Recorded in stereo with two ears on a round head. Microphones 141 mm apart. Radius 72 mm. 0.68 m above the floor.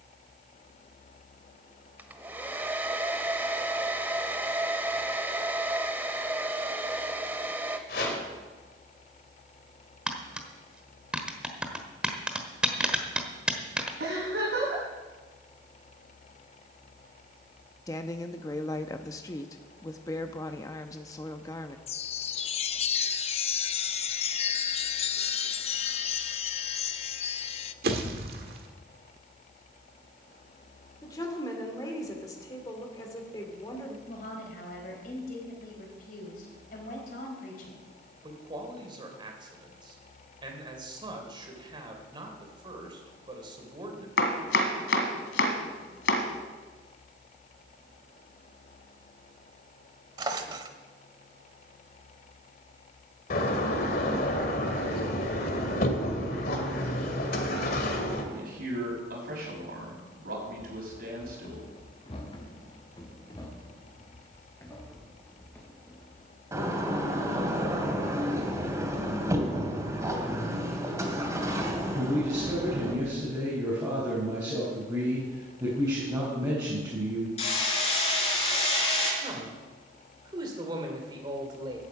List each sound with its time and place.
2.0 s a hair dryer: 10° right (ahead or behind), 0.9 m
7.9 s a whoosh: 65° left (ahead or behind), 3.5 m
10.1 s tapping: 5° right (ahead or behind), 1.2 m
14.0 s a giggle: 70° right (ahead or behind), 7.5 m
17.9 s a woman speaking: 20° left (ahead or behind), 0.6 m
21.9 s a chime: 35° left (ahead or behind), 0.5 m
27.8 s a pop: 60° right (ahead or behind), 1.7 m
31.0 s a woman speaking: 20° left (ahead or behind), 2.5 m
34.1 s a woman speaking: 55° left (ahead or behind), 4.5 m
38.2 s a man speaking: 30° right (ahead or behind), 3 m
44.2 s chopping: 85° left, 2 m
50.2 s a drawer: 25° right (ahead or behind), 0.9 m
53.3 s a door slam: 60° left (ahead or behind), 1.9 m
58.3 s a man speaking: 70° right (ahead or behind), 6 m
60.6 s running footsteps: 50° left (ahead or behind), 2 m; by 66.3 s 10° left (ahead or behind), 4.5 m
66.5 s a door slam: 20° right (ahead or behind), 2.5 m
72.0 s a man speaking: 20° right (ahead or behind), 3.5 m
77.4 s hammering: 40° left (ahead or behind), 4 m
79.2 s a man speaking: 25° right (ahead or behind), 2 m